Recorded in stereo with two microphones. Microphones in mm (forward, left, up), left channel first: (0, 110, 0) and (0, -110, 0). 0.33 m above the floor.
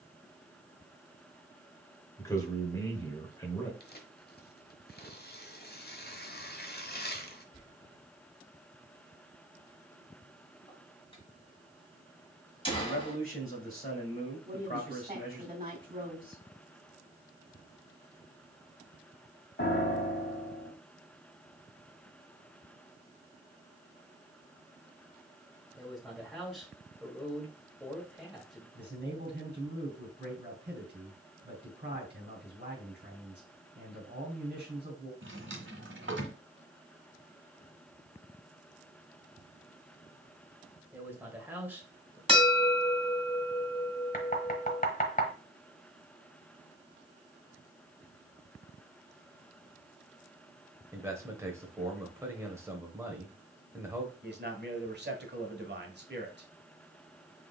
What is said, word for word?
because we remain here and rip. The revolutions of the sun and moon, the properest measures for the night rose. There was not a house, a road, or a path. This enabled him to move with great rapidity, but deprived him of his wagon trains and of all munitions of war. There was not a house. Investment takes the form of putting in a sum of money in the hope he is not merely the receptacle of a divine spirit.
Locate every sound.
2.2 s a man speaking: 15° left (ahead or behind), 1.6 m
3.8 s tearing paper: 45° left (ahead or behind), 0.9 m
7.5 s a door slam: 25° left (ahead or behind), 1.6 m
12.8 s a man speaking: 45° left (ahead or behind), 1.6 m
14.4 s a woman speaking: 25° right (ahead or behind), 2 m
19.6 s a piano: 50° left (ahead or behind), 1.2 m
25.8 s a man speaking: centre (ahead or behind), 1.8 m
28.8 s a man speaking: 45° right (ahead or behind), 2 m
35.2 s a drawer: 60° right (ahead or behind), 1.2 m
40.9 s a man speaking: 10° right (ahead or behind), 1.7 m
42.3 s a bell: 25° right (ahead or behind), 2.5 m
44.1 s knocking: 40° left (ahead or behind), 1.1 m
50.9 s a man speaking: 10° right (ahead or behind), 1.1 m
54.2 s a man speaking: 50° right (ahead or behind), 1.2 m